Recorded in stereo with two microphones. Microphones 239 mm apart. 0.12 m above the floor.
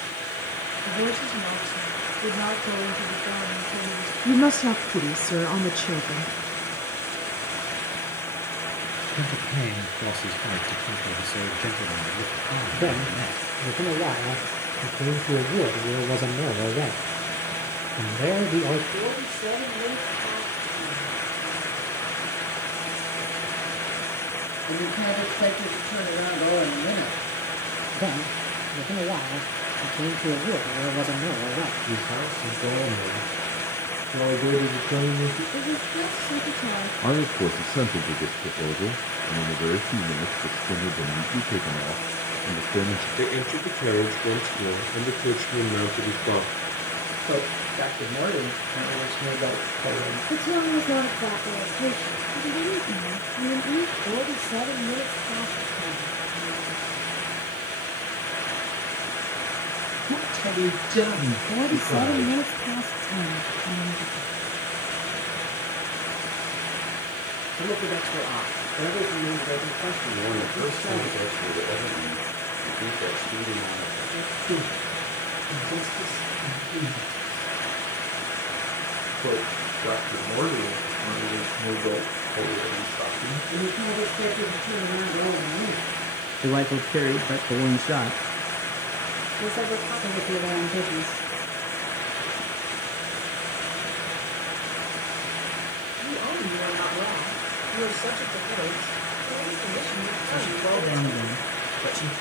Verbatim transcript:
The horses and oxen did not go into the garden until he was... You must have pity, sir, on the children. She felt a pang in Flossie's heart to comfort the old gentleman with calm. Then, within a while, he came to a wood where was a narrow way. And there the old forty-seven minutes and you can't expect it to turn around all in a minute. Then, within a while, he came to a wood where was a narrow way. His house is gone there. Shall I go to the train with you? It was just such a time. I, of course, assented to this proposal, and in a very few minutes the skin had been neatly taken off, and the finished. They entered the carriage once more, and the coachman mounted his box. So, Doctor Morton, was made like Poland. The tone was not exactly as patient, but it didn't know, and in each forty-seven minutes past the time. What have you done? Forty-seven minutes past ten. Some of the decks were off, but others remained open question. One of the first context were the evidence. I think that speeding on it. Injustice and injustice. But Doctor Morley wanted to know about already stopping. And you can't expect it to turn around all in a minute. The rifle carried, but the one shot. The several copies of the around business. You own you are not wrong. You are subject to headaches. There is condition you can tell you. Well down then, but she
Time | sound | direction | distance
0.8 | a woman speaking | 70° right (ahead or behind) | 6 m
4.2 | a woman speaking | 5° left (ahead or behind) | 1.1 m
9.2 | a man speaking | 40° left (ahead or behind) | 1.9 m
12.7 | a man speaking | 5° right (ahead or behind) | 2.5 m
18.9 | a woman speaking | 65° right (ahead or behind) | 7.5 m
24.7 | a woman speaking | 60° left (ahead or behind) | 3.5 m
27.9 | a man speaking | 20° right (ahead or behind) | 1.7 m
31.9 | a man speaking | 45° right (ahead or behind) | 2.5 m
35.5 | a woman speaking | 35° left (ahead or behind) | 2 m
37.0 | a man speaking | 20° left (ahead or behind) | 1.2 m
43.2 | a man speaking | 55° left (ahead or behind) | 2.5 m
47.3 | a man speaking | 45° right (ahead or behind) | 4 m
50.3 | a woman speaking | 25° left (ahead or behind) | 2.5 m
52.4 | a woman speaking | 40° left (ahead or behind) | 1.3 m
54.0 | a woman speaking | 15° right (ahead or behind) | 3 m
60.1 | a man speaking | 60° right (ahead or behind) | 6.5 m
61.5 | a woman speaking | 25° left (ahead or behind) | 1.8 m
67.5 | a man speaking | 5° left (ahead or behind) | 4.5 m
70.1 | a man speaking | 55° right (ahead or behind) | 7.5 m
74.1 | a man speaking | 55° right (ahead or behind) | 6.5 m
79.2 | a man speaking | 75° right (ahead or behind) | 6.5 m
83.5 | a woman speaking | 50° right (ahead or behind) | 6 m
86.4 | a man speaking | 10° right (ahead or behind) | 1.1 m
89.4 | a woman speaking | 10° right (ahead or behind) | 6 m
96.0 | a woman speaking | 50° right (ahead or behind) | 4.5 m
100.3 | a man speaking | 60° left (ahead or behind) | 3 m